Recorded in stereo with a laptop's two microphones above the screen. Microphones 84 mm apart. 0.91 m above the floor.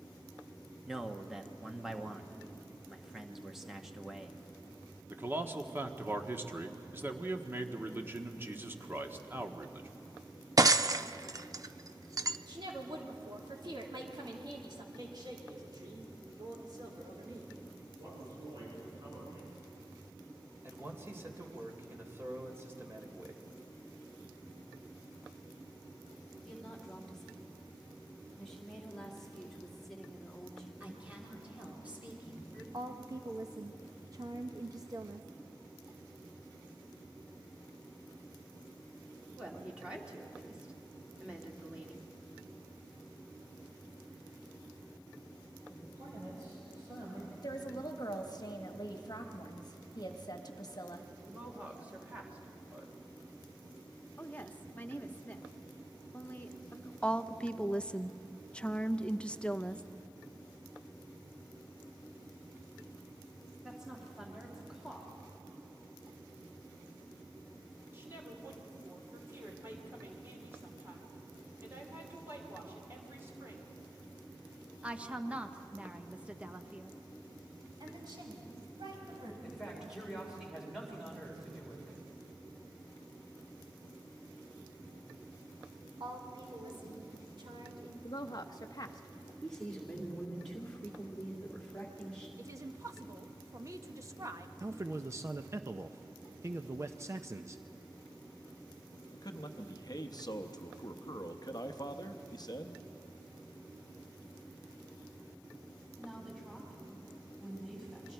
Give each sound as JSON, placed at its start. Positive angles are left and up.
{"t": 0.8, "sound": "a man speaking", "side_deg": -5, "distance_m": 1.0}
{"t": 5.1, "sound": "a man speaking", "side_deg": -25, "distance_m": 1.5}
{"t": 10.6, "sound": "breaking glass", "side_deg": -45, "distance_m": 0.5}
{"t": 12.5, "sound": "a woman speaking", "side_deg": -60, "distance_m": 2.5}
{"t": 14.9, "sound": "a man speaking", "side_deg": -55, "distance_m": 3.5}
{"t": 18.0, "sound": "a man speaking", "side_deg": -55, "distance_m": 9.0}
{"t": 20.6, "sound": "a man speaking", "side_deg": -30, "distance_m": 3.0}
{"t": 26.4, "sound": "a woman speaking", "side_deg": 5, "distance_m": 2.0}
{"t": 30.8, "sound": "a woman speaking", "side_deg": -20, "distance_m": 1.9}
{"t": 32.7, "sound": "a woman speaking", "side_deg": -45, "distance_m": 0.6}
{"t": 39.4, "sound": "a woman speaking", "side_deg": -10, "distance_m": 3.0}
{"t": 45.7, "sound": "a man speaking", "side_deg": -40, "distance_m": 3.5}
{"t": 47.4, "sound": "a woman speaking", "side_deg": 50, "distance_m": 1.3}
{"t": 51.3, "sound": "a woman speaking", "side_deg": -20, "distance_m": 1.9}
{"t": 54.2, "sound": "a woman speaking", "side_deg": 20, "distance_m": 1.4}
{"t": 57.0, "sound": "a woman speaking", "side_deg": 15, "distance_m": 0.6}
{"t": 63.6, "sound": "a woman speaking", "side_deg": -5, "distance_m": 2.5}
{"t": 67.9, "sound": "a woman speaking", "side_deg": -30, "distance_m": 3.0}
{"t": 74.8, "sound": "a woman speaking", "side_deg": -15, "distance_m": 1.1}
{"t": 77.8, "sound": "a woman speaking", "side_deg": -55, "distance_m": 5.5}
{"t": 79.4, "sound": "a man speaking", "side_deg": -5, "distance_m": 4.0}
{"t": 86.0, "sound": "a woman speaking", "side_deg": -65, "distance_m": 3.0}
{"t": 88.0, "sound": "a woman speaking", "side_deg": 45, "distance_m": 0.7}
{"t": 89.4, "sound": "a man speaking", "side_deg": 10, "distance_m": 2.5}
{"t": 92.4, "sound": "a woman speaking", "side_deg": -35, "distance_m": 1.2}
{"t": 94.6, "sound": "a man speaking", "side_deg": -35, "distance_m": 0.6}
{"t": 99.1, "sound": "a man speaking", "side_deg": 50, "distance_m": 0.7}
{"t": 106.0, "sound": "a woman speaking", "side_deg": -5, "distance_m": 8.5}